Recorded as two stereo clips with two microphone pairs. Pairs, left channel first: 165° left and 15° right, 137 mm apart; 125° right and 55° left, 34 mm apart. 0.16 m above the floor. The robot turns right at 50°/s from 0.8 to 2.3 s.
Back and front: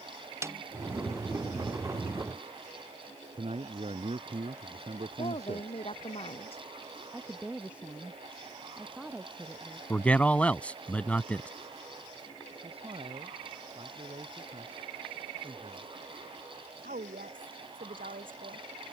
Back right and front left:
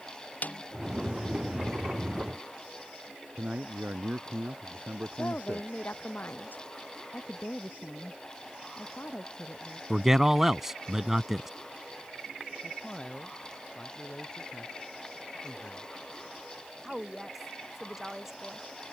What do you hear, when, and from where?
0.4 s a snare drum: 85° right
3.3 s a man speaking: 25° left
5.2 s a woman speaking: 150° right
7.1 s a woman speaking: 100° right
9.9 s a man speaking: 105° left
12.6 s a man speaking: 65° right
16.8 s a woman speaking: 25° right